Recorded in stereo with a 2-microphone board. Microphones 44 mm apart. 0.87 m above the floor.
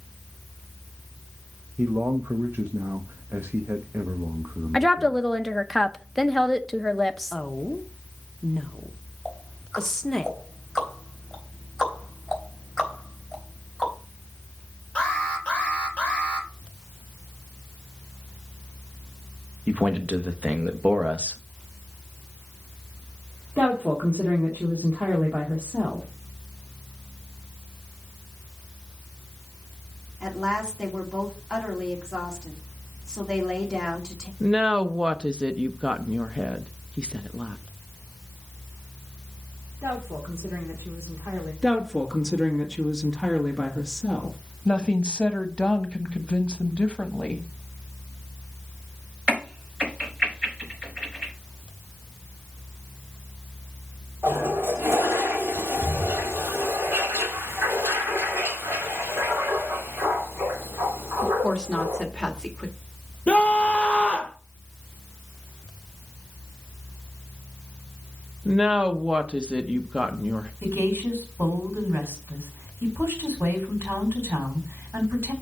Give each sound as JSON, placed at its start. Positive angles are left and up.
{"t": 1.8, "sound": "a man speaking", "side_deg": -60, "distance_m": 0.6}
{"t": 4.7, "sound": "a woman speaking", "side_deg": 0, "distance_m": 0.7}
{"t": 7.3, "sound": "a woman speaking", "side_deg": 10, "distance_m": 0.9}
{"t": 9.2, "sound": "ticking", "side_deg": 15, "distance_m": 3.5}
{"t": 14.9, "sound": "an alarm", "side_deg": 25, "distance_m": 4.0}
{"t": 19.7, "sound": "a man speaking", "side_deg": -25, "distance_m": 0.9}
{"t": 23.6, "sound": "a woman speaking", "side_deg": -30, "distance_m": 1.7}
{"t": 30.2, "sound": "a woman speaking", "side_deg": -15, "distance_m": 2.5}
{"t": 34.4, "sound": "a woman speaking", "side_deg": -20, "distance_m": 0.5}
{"t": 39.8, "sound": "a woman speaking", "side_deg": -70, "distance_m": 3.0}
{"t": 41.6, "sound": "a woman speaking", "side_deg": 5, "distance_m": 1.8}
{"t": 44.6, "sound": "a woman speaking", "side_deg": 20, "distance_m": 1.1}
{"t": 49.3, "sound": "a crack", "side_deg": -20, "distance_m": 4.5}
{"t": 54.2, "sound": "a toilet flushing", "side_deg": -70, "distance_m": 2.5}
{"t": 61.2, "sound": "a woman speaking", "side_deg": 20, "distance_m": 1.6}
{"t": 63.3, "sound": "a scream", "side_deg": 30, "distance_m": 1.0}
{"t": 68.5, "sound": "a woman speaking", "side_deg": -20, "distance_m": 0.9}
{"t": 70.6, "sound": "a woman speaking", "side_deg": -65, "distance_m": 3.0}